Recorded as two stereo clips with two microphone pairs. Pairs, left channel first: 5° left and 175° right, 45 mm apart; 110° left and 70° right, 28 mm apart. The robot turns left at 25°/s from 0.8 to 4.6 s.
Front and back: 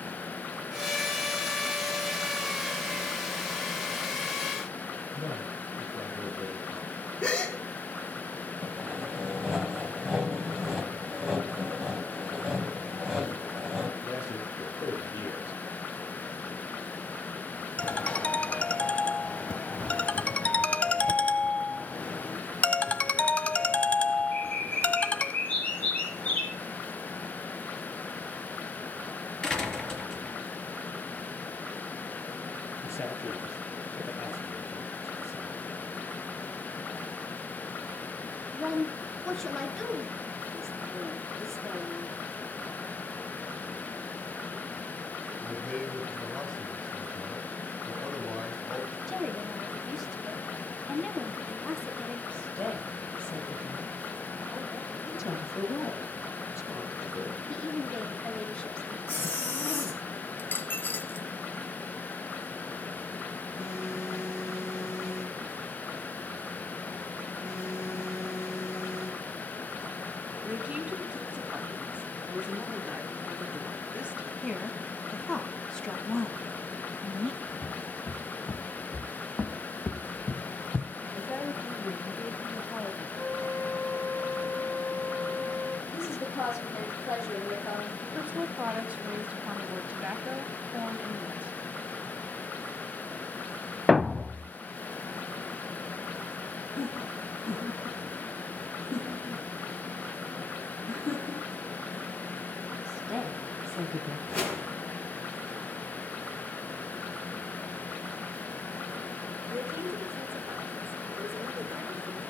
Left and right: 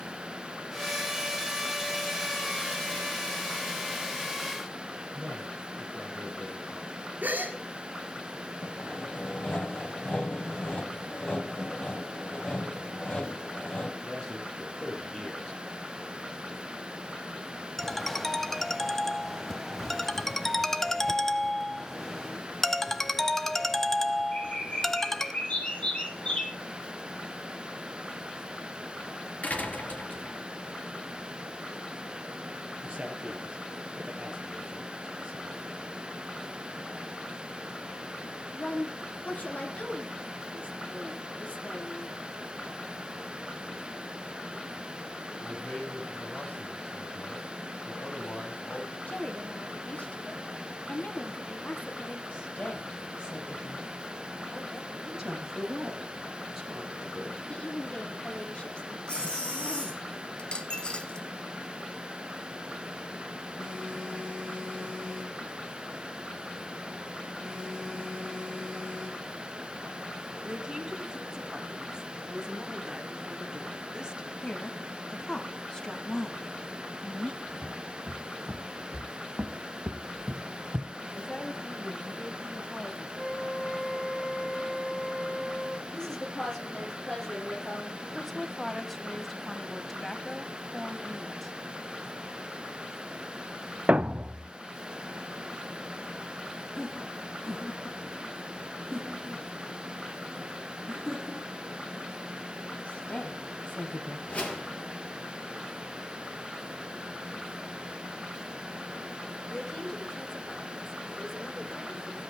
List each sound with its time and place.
5.1 s a man speaking: 35° left, 5.5 m
7.2 s a gasp: 50° right, 3.5 m
8.6 s sawing: 110° left, 1.9 m
14.0 s a man speaking: 30° left, 6 m
17.8 s a ringtone: 35° left, 0.7 m
24.3 s a bird: 55° left, 7 m
29.4 s a door slam: 75° left, 3.5 m
32.8 s a man speaking: 10° right, 5 m
38.5 s a woman speaking: 85° left, 3 m
45.4 s a man speaking: 85° left, 4 m
49.1 s a woman speaking: 90° left, 1.9 m
52.3 s a woman speaking: 65° left, 8 m
55.0 s a woman speaking: 10° left, 7 m
57.5 s a woman speaking: 70° left, 2.5 m
59.1 s a zipper: 50° left, 7.5 m
60.4 s a dropped coin: 50° left, 0.9 m
63.6 s a phone buzzing: straight ahead, 4.5 m
70.4 s a woman speaking: 120° right, 1.7 m
74.4 s a woman speaking: 70° left, 1.7 m
77.4 s footsteps: 50° right, 4 m; by 81.0 s 80° right, 0.9 m
81.1 s a woman speaking: 55° left, 1.4 m
83.2 s a flute: 35° left, 9.5 m
85.9 s a woman speaking: 35° left, 6 m
88.0 s a woman speaking: 170° right, 1.3 m
93.9 s a thud: 85° right, 0.5 m
96.8 s laughter: 25° left, 4 m
102.8 s a woman speaking: 85° left, 2 m
104.3 s a whoosh: 60° left, 4 m
109.5 s a woman speaking: 175° left, 2.5 m